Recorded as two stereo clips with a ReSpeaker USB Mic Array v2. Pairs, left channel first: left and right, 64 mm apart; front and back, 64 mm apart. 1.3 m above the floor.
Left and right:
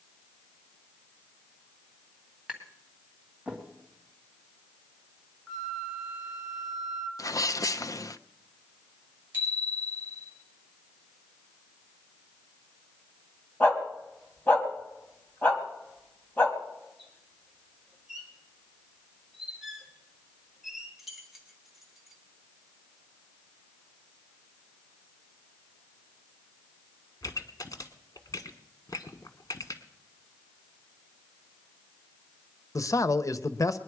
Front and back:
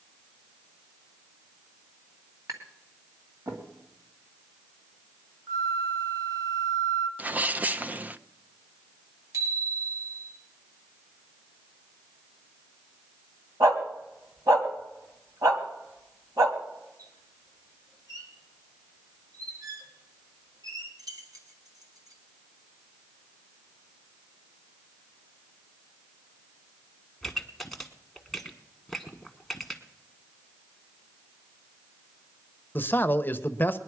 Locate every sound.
2.5 s tapping: 165° right, 2.5 m
5.5 s a flute: 175° left, 1.2 m
7.2 s a sneeze: 115° left, 0.6 m
9.3 s a bicycle bell: 155° right, 6.5 m
13.6 s a dog barking: 155° left, 2.5 m
17.0 s a squeak: 175° right, 2.5 m
21.0 s keys jangling: 175° right, 2.5 m
27.2 s a pop: 90° left, 1.5 m
32.8 s a man speaking: 60° left, 0.8 m